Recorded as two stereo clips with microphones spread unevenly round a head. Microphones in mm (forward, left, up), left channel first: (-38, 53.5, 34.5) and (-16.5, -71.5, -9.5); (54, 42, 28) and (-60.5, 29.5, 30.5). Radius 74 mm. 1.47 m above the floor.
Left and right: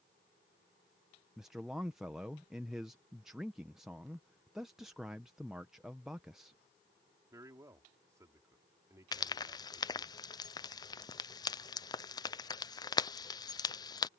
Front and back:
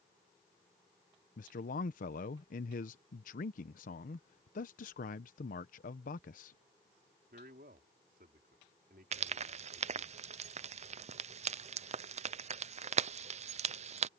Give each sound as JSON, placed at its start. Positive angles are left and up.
{"t": 1.4, "sound": "a man speaking", "azimuth_deg": 10}
{"t": 7.3, "sound": "a man speaking", "azimuth_deg": -155}
{"t": 9.1, "sound": "frying", "azimuth_deg": 170}